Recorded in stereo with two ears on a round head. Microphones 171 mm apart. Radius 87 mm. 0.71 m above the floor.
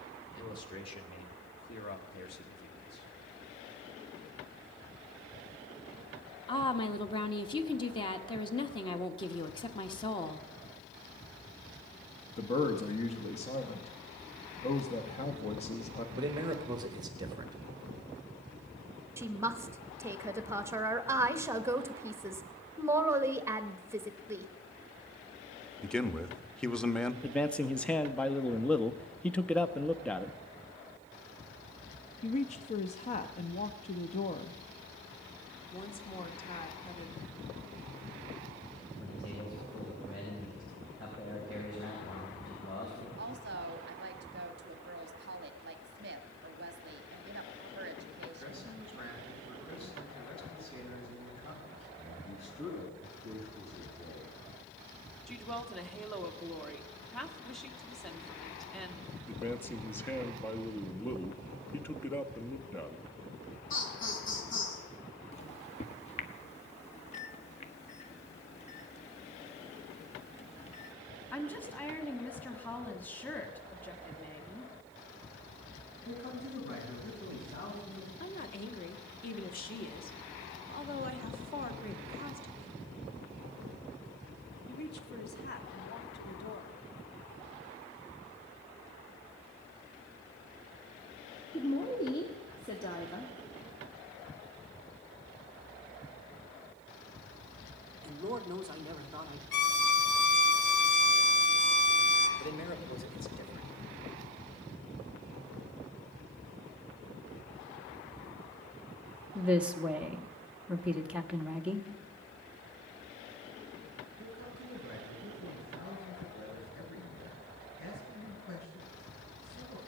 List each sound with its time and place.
0.3 s a man speaking: 20° left (ahead or behind), 2.5 m; by 3.1 s 55° left (ahead or behind), 1.8 m
6.5 s a woman speaking: 25° left (ahead or behind), 1.2 m
12.4 s a man speaking: 35° left (ahead or behind), 1.1 m
16.1 s a man speaking: 20° right (ahead or behind), 1.2 m
19.2 s a woman speaking: 15° right (ahead or behind), 0.9 m
25.8 s a man speaking: 5° left (ahead or behind), 0.7 m
27.2 s a man speaking: 5° left (ahead or behind), 0.5 m
32.2 s a woman speaking: 35° left (ahead or behind), 0.6 m
35.7 s a woman speaking: 30° left (ahead or behind), 1.4 m
39.0 s a man speaking: 20° left (ahead or behind), 5 m
43.2 s a woman speaking: 55° right (ahead or behind), 0.9 m
48.4 s a man speaking: 30° left (ahead or behind), 5.5 m
52.0 s a man speaking: 35° left (ahead or behind), 5.5 m
55.3 s a woman speaking: centre (ahead or behind), 1.5 m
59.3 s a man speaking: 10° left (ahead or behind), 0.8 m
63.7 s laughter: 45° left (ahead or behind), 5 m
65.3 s a microwave: 35° left (ahead or behind), 1.1 m
71.3 s a woman speaking: 10° left (ahead or behind), 1.5 m
76.0 s a man speaking: 40° left (ahead or behind), 7.5 m
78.2 s a woman speaking: 50° left (ahead or behind), 1.6 m
84.7 s a woman speaking: 55° left (ahead or behind), 1.8 m
91.5 s a woman speaking: 25° left (ahead or behind), 1.5 m
98.0 s a man speaking: 25° right (ahead or behind), 1.4 m
99.5 s a violin: 65° left (ahead or behind), 3 m
102.4 s a man speaking: 50° left (ahead or behind), 2 m
109.3 s a woman speaking: 5° right (ahead or behind), 1.2 m
114.2 s a man speaking: 55° left (ahead or behind), 8 m